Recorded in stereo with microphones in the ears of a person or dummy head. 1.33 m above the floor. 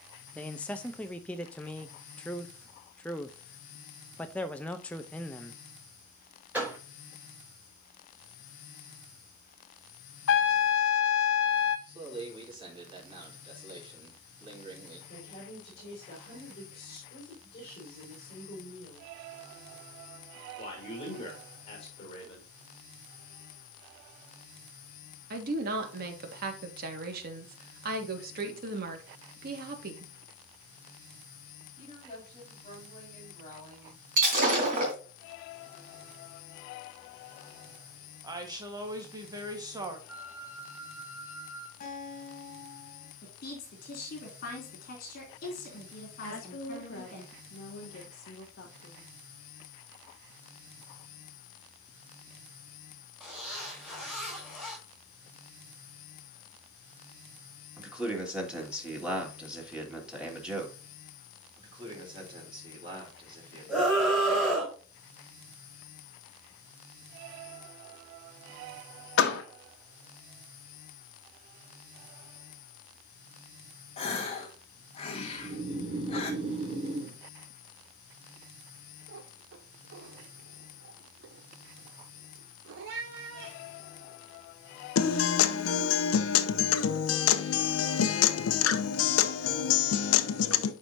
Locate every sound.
0.3 s a man speaking: centre (ahead or behind), 0.5 m
6.5 s a door slam: 10° right (ahead or behind), 3 m
10.3 s a trumpet: 80° left, 1.1 m
11.9 s a man speaking: 30° right (ahead or behind), 3.5 m
15.1 s a woman speaking: 25° left (ahead or behind), 4.5 m
20.6 s a man speaking: 30° left (ahead or behind), 3.5 m
25.3 s a woman speaking: 55° right (ahead or behind), 1.7 m
31.8 s a woman speaking: 30° left (ahead or behind), 6.5 m
34.2 s breaking glass: 45° right (ahead or behind), 2.5 m
38.2 s a woman speaking: 25° right (ahead or behind), 1.4 m
40.1 s a flute: 10° right (ahead or behind), 1.1 m
41.8 s a guitar: 40° left (ahead or behind), 3 m
43.2 s a woman speaking: 45° left (ahead or behind), 3 m
46.2 s a woman speaking: 50° left (ahead or behind), 1.1 m
53.2 s a zipper: centre (ahead or behind), 6 m
57.8 s a man speaking: 5° right (ahead or behind), 2 m
61.6 s a man speaking: 25° right (ahead or behind), 3.5 m
63.7 s a scream: centre (ahead or behind), 6.5 m
69.2 s a door slam: 65° left (ahead or behind), 1.2 m
74.0 s a gasp: 35° left (ahead or behind), 1.2 m
75.3 s snoring: 35° right (ahead or behind), 1.6 m
79.1 s a cat meowing: 65° right (ahead or behind), 1.5 m
85.0 s a guitar: 80° left, 0.7 m